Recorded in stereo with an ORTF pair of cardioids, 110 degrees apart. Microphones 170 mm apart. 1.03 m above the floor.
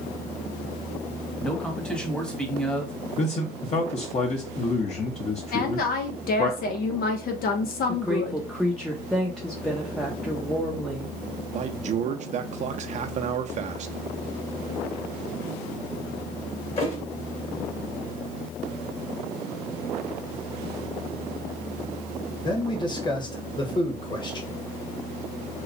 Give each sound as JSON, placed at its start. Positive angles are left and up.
{"t": 1.4, "sound": "a man speaking", "azimuth_deg": 5, "distance_m": 1.1}
{"t": 3.2, "sound": "a man speaking", "azimuth_deg": 40, "distance_m": 0.9}
{"t": 5.5, "sound": "a woman speaking", "azimuth_deg": 60, "distance_m": 0.7}
{"t": 7.9, "sound": "a woman speaking", "azimuth_deg": 0, "distance_m": 0.7}
{"t": 11.5, "sound": "a man speaking", "azimuth_deg": -45, "distance_m": 0.6}
{"t": 16.8, "sound": "a thud", "azimuth_deg": 35, "distance_m": 1.4}
{"t": 22.4, "sound": "a man speaking", "azimuth_deg": 25, "distance_m": 1.2}